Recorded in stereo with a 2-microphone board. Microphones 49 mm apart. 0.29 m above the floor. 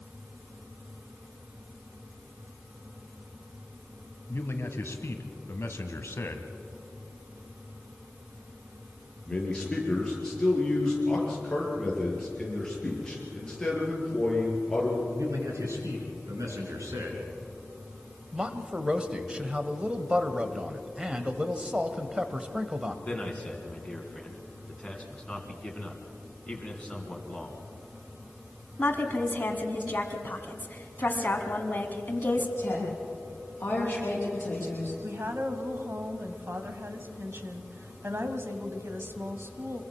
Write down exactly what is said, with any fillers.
Kneeling at his feet, the messenger said, "Many speakers still use ox cart methods in their speech instead of employing auto." Kneeling at his feet, the messenger said, "Mutton for roasting should have a little butter rubbed on it and a little salt and pepper sprinkled on it." Then I said, my dear friend, the task must not be given up, even if somewhat long. Matvey put his hands in his jacket pockets, thrust out one leg, and gazed. Ten Irish made potatoes. We had our little home, and Father had his pension, and I was able to get a small school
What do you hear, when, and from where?
4.3 s a man speaking: 50° left (ahead or behind), 1.8 m
9.3 s a man speaking: 15° left (ahead or behind), 6 m
15.1 s a man speaking: 70° right (ahead or behind), 5 m
18.3 s a man speaking: 20° right (ahead or behind), 1.4 m
23.1 s a man speaking: 20° left (ahead or behind), 3 m
28.8 s a woman speaking: 35° left (ahead or behind), 2 m
32.6 s a woman speaking: 35° left (ahead or behind), 8 m
35.0 s a woman speaking: 45° right (ahead or behind), 1.7 m